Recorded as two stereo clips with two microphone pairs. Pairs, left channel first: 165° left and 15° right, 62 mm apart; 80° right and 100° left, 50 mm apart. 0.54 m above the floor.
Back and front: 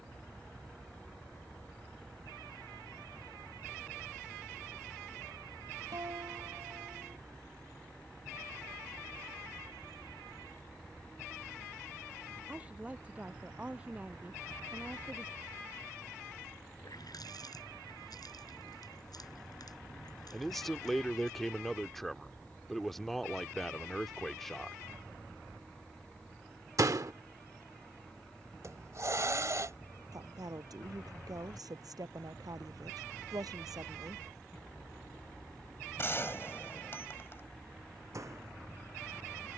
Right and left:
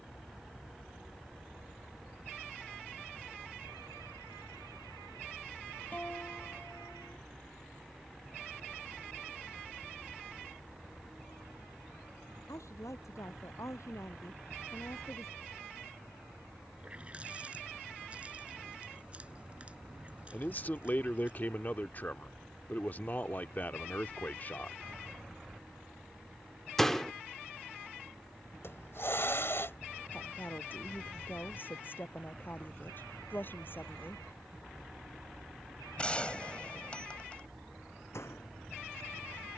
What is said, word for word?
I should like to die for all humanity, and after this. An instant later there came another tremor, but it was not like that of an earthquake shock. That'll do, you can go, said Stepan Arkadyevich, blushing suddenly.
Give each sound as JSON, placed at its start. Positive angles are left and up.
{"t": 5.9, "sound": "a guitar", "azimuth_deg": -20}
{"t": 12.5, "sound": "a woman speaking", "azimuth_deg": -85}
{"t": 16.8, "sound": "a running tap", "azimuth_deg": 165}
{"t": 20.3, "sound": "a man speaking", "azimuth_deg": -110}
{"t": 26.8, "sound": "a door slam", "azimuth_deg": -5}
{"t": 28.6, "sound": "a hiss", "azimuth_deg": -50}
{"t": 30.1, "sound": "a woman speaking", "azimuth_deg": -30}
{"t": 36.0, "sound": "a gunshot", "azimuth_deg": -145}
{"t": 38.1, "sound": "a door slam", "azimuth_deg": -50}